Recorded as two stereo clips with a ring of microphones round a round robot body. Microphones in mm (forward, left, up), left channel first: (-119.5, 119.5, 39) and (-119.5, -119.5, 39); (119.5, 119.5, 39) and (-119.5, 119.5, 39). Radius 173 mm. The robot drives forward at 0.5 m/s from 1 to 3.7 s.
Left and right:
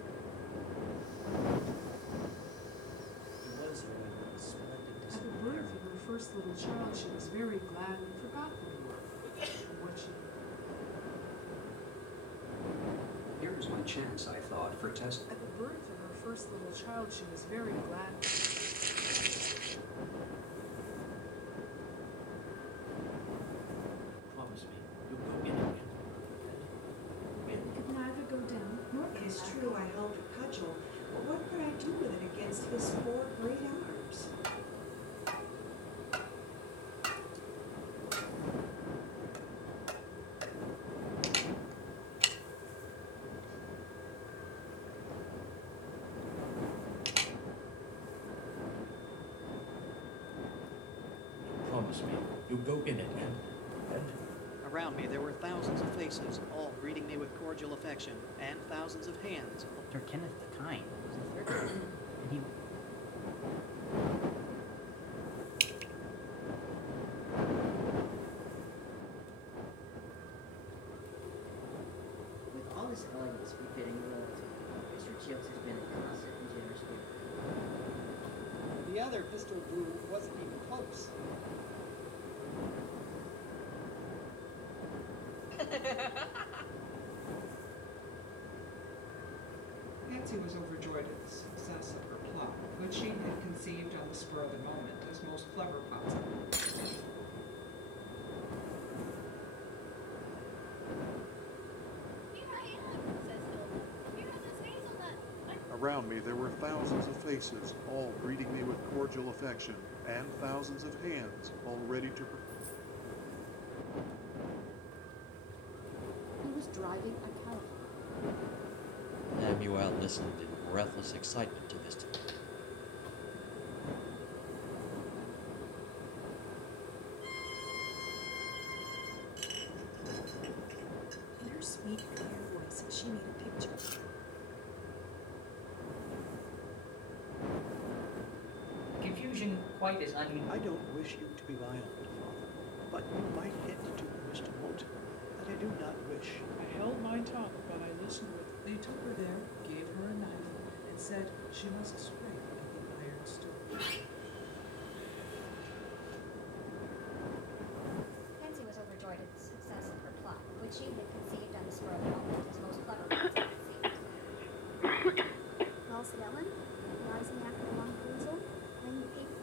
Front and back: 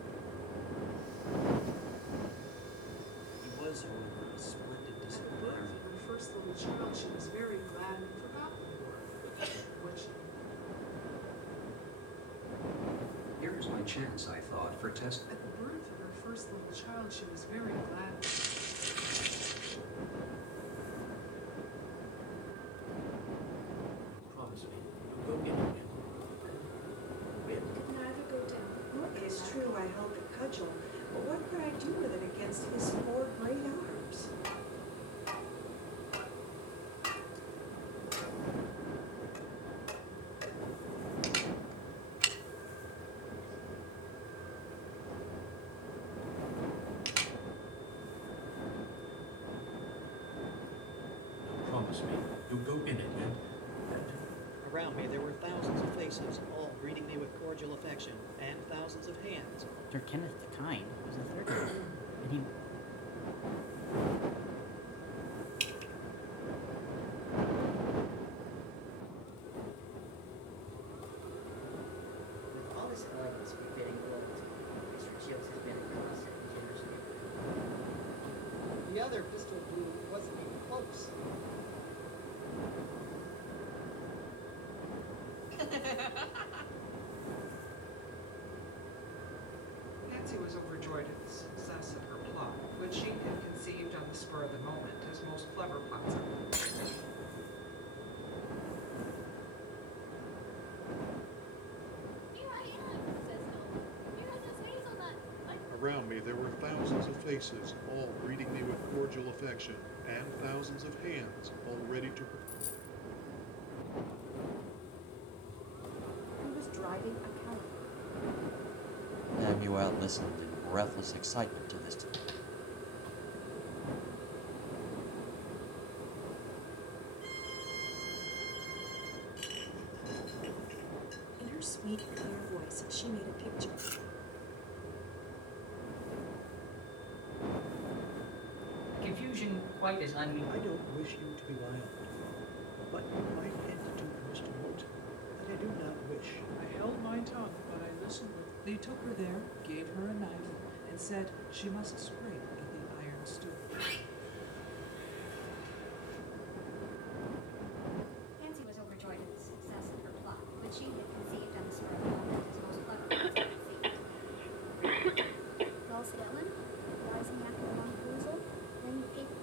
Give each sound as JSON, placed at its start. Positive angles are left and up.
{"t": 1.6, "sound": "typing on a keyboard", "azimuth_deg": 125, "distance_m": 2.5}
{"t": 3.4, "sound": "a man speaking", "azimuth_deg": -55, "distance_m": 1.3}
{"t": 5.1, "sound": "a woman speaking", "azimuth_deg": -170, "distance_m": 5.5}
{"t": 9.2, "sound": "a sneeze", "azimuth_deg": 150, "distance_m": 3.5}
{"t": 13.4, "sound": "a man speaking", "azimuth_deg": -155, "distance_m": 4.5}
{"t": 15.3, "sound": "a woman speaking", "azimuth_deg": -170, "distance_m": 2.0}
{"t": 18.2, "sound": "crumpling", "azimuth_deg": -135, "distance_m": 0.8}
{"t": 24.1, "sound": "a man speaking", "azimuth_deg": -150, "distance_m": 6.0}
{"t": 27.7, "sound": "a woman speaking", "azimuth_deg": -170, "distance_m": 7.5}
{"t": 29.1, "sound": "a woman speaking", "azimuth_deg": -150, "distance_m": 5.5}
{"t": 34.4, "sound": "tapping", "azimuth_deg": -120, "distance_m": 2.5}
{"t": 41.2, "sound": "a camera shutter", "azimuth_deg": -155, "distance_m": 1.3}
{"t": 51.4, "sound": "a man speaking", "azimuth_deg": -145, "distance_m": 2.5}
{"t": 54.6, "sound": "a man speaking", "azimuth_deg": 180, "distance_m": 0.9}
{"t": 59.9, "sound": "a man speaking", "azimuth_deg": -5, "distance_m": 0.7}
{"t": 61.5, "sound": "throat clearing", "azimuth_deg": -170, "distance_m": 8.5}
{"t": 65.6, "sound": "dripping", "azimuth_deg": -140, "distance_m": 0.5}
{"t": 72.5, "sound": "a man speaking", "azimuth_deg": -165, "distance_m": 6.5}
{"t": 78.9, "sound": "a woman speaking", "azimuth_deg": -125, "distance_m": 1.4}
{"t": 85.5, "sound": "laughter", "azimuth_deg": 170, "distance_m": 3.0}
{"t": 90.1, "sound": "a woman speaking", "azimuth_deg": -135, "distance_m": 5.0}
{"t": 96.5, "sound": "breaking glass", "azimuth_deg": -135, "distance_m": 2.5}
{"t": 102.3, "sound": "a woman speaking", "azimuth_deg": -120, "distance_m": 1.4}
{"t": 105.7, "sound": "a man speaking", "azimuth_deg": -165, "distance_m": 0.9}
{"t": 112.5, "sound": "a dropped coin", "azimuth_deg": -10, "distance_m": 0.6}
{"t": 116.4, "sound": "a woman speaking", "azimuth_deg": -125, "distance_m": 0.9}
{"t": 119.4, "sound": "a man speaking", "azimuth_deg": 110, "distance_m": 0.9}
{"t": 122.1, "sound": "tapping", "azimuth_deg": 165, "distance_m": 2.5}
{"t": 127.2, "sound": "a violin", "azimuth_deg": 155, "distance_m": 2.5}
{"t": 129.4, "sound": "a clink", "azimuth_deg": -90, "distance_m": 1.2}
{"t": 131.4, "sound": "a woman speaking", "azimuth_deg": 120, "distance_m": 2.0}
{"t": 133.8, "sound": "chewing", "azimuth_deg": 120, "distance_m": 0.8}
{"t": 138.9, "sound": "a man speaking", "azimuth_deg": -145, "distance_m": 4.5}
{"t": 140.5, "sound": "a man speaking", "azimuth_deg": 180, "distance_m": 1.7}
{"t": 146.6, "sound": "a woman speaking", "azimuth_deg": -145, "distance_m": 1.3}
{"t": 148.6, "sound": "a woman speaking", "azimuth_deg": 125, "distance_m": 2.5}
{"t": 153.6, "sound": "a sliding door", "azimuth_deg": -155, "distance_m": 7.0}
{"t": 158.4, "sound": "a woman speaking", "azimuth_deg": -165, "distance_m": 2.5}
{"t": 163.1, "sound": "a cough", "azimuth_deg": 160, "distance_m": 0.9}
{"t": 165.9, "sound": "a woman speaking", "azimuth_deg": 155, "distance_m": 1.3}